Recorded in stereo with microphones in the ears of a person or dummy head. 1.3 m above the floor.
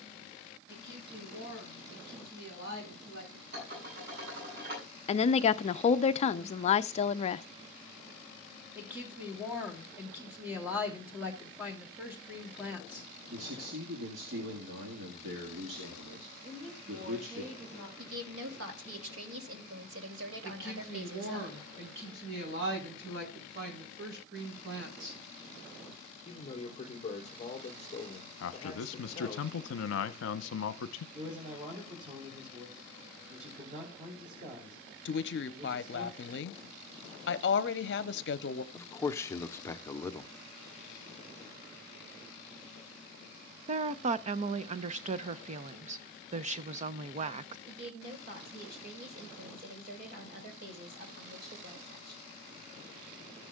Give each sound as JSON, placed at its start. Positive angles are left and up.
{"t": 0.7, "sound": "a woman speaking", "side_deg": -70, "distance_m": 8.0}
{"t": 3.5, "sound": "dishes clattering", "side_deg": -60, "distance_m": 8.0}
{"t": 5.1, "sound": "a woman speaking", "side_deg": 35, "distance_m": 0.5}
{"t": 8.8, "sound": "a woman speaking", "side_deg": -10, "distance_m": 2.5}
{"t": 13.3, "sound": "a man speaking", "side_deg": -85, "distance_m": 2.0}
{"t": 16.4, "sound": "a woman speaking", "side_deg": -85, "distance_m": 6.5}
{"t": 18.0, "sound": "a woman speaking", "side_deg": -85, "distance_m": 2.5}
{"t": 20.4, "sound": "a woman speaking", "side_deg": -60, "distance_m": 4.5}
{"t": 26.2, "sound": "a man speaking", "side_deg": 35, "distance_m": 3.0}
{"t": 28.4, "sound": "a man speaking", "side_deg": 70, "distance_m": 0.8}
{"t": 31.1, "sound": "a man speaking", "side_deg": -50, "distance_m": 3.0}
{"t": 35.0, "sound": "a woman speaking", "side_deg": 55, "distance_m": 0.8}
{"t": 38.7, "sound": "a man speaking", "side_deg": 10, "distance_m": 0.8}
{"t": 43.7, "sound": "a woman speaking", "side_deg": -40, "distance_m": 0.6}
{"t": 47.7, "sound": "a woman speaking", "side_deg": -50, "distance_m": 4.0}